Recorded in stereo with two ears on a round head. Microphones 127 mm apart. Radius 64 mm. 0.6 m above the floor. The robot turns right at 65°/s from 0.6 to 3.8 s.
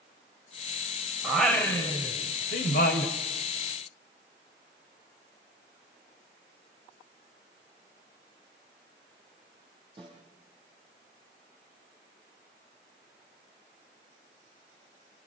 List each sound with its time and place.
1.2 s singing: 10° right, 2 m; by 3.1 s 110° left, 2 m
10.0 s a snare drum: 35° right (ahead or behind), 9.5 m